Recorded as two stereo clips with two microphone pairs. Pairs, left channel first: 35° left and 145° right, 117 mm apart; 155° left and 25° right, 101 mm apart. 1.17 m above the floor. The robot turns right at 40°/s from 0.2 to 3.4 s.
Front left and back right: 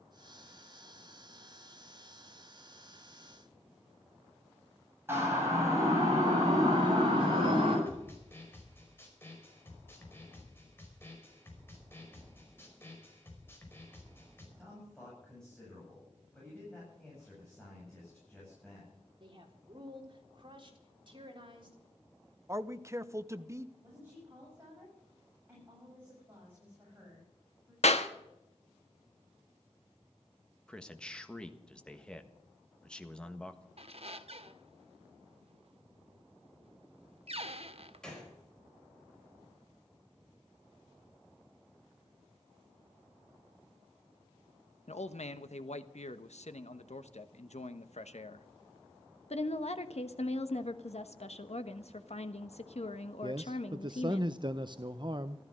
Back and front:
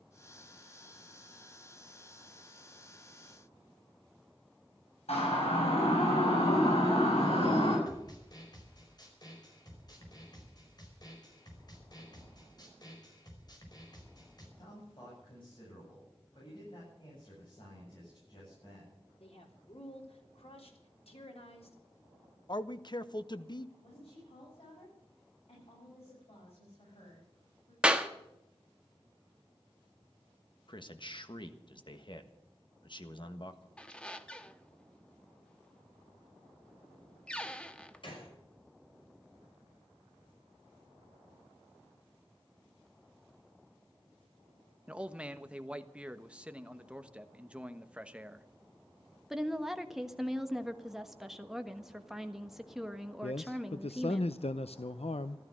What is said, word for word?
Tom thought considerable, but he did not answer the scientist just then. They have ruled, crushed, tyrannized. Are we careful to beat? Wasn't she Paul's daughter? And all this applause was for her. Chris had shrieked as they hit, but she was unbuckled. An old man with a white beard was sitting on the doorstep enjoying the fresh air. But in the latter case, the males never possess special organs for finding, securing, or yes, charming the female. Yes, but the sun has done us no harm.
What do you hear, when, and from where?
5.1 s a siren: 145° left, 7 m; by 7.8 s 170° left, 9.5 m
7.9 s a snare drum: 105° left, 5 m
14.6 s a man speaking: 120° left, 8.5 m
19.2 s a man speaking: 170° left, 3.5 m
22.5 s a man speaking: 160° left, 0.8 m
23.8 s a woman speaking: 145° left, 7.5 m
27.8 s a clap: 55° left, 1.2 m
30.7 s a man speaking: 120° left, 1.5 m
33.8 s a squeak: 125° right, 1.0 m
38.0 s a gunshot: 120° left, 5.5 m
44.9 s a man speaking: 50° left, 1.1 m
49.3 s a woman speaking: 60° left, 1.3 m
53.2 s a man speaking: 170° left, 0.5 m